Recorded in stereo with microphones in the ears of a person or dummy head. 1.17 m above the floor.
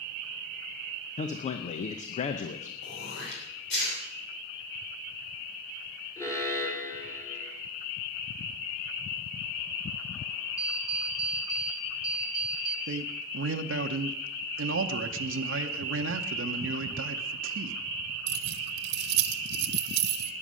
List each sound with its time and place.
1.2 s a man speaking: 35° left (ahead or behind), 0.8 m
2.8 s throat clearing: 65° left (ahead or behind), 3.5 m
6.2 s an alarm: 25° left (ahead or behind), 2.5 m
10.6 s an alarm clock: 15° left (ahead or behind), 0.8 m
12.9 s a man speaking: 70° right (ahead or behind), 0.7 m
18.3 s keys jangling: 55° right (ahead or behind), 1.0 m